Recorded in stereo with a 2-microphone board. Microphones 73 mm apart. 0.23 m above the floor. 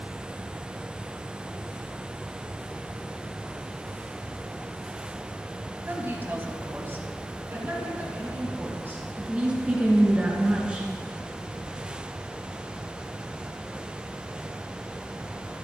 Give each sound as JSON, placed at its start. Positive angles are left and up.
{"t": 5.9, "sound": "a woman speaking", "side_deg": -30, "distance_m": 1.7}
{"t": 9.2, "sound": "a woman speaking", "side_deg": -15, "distance_m": 2.5}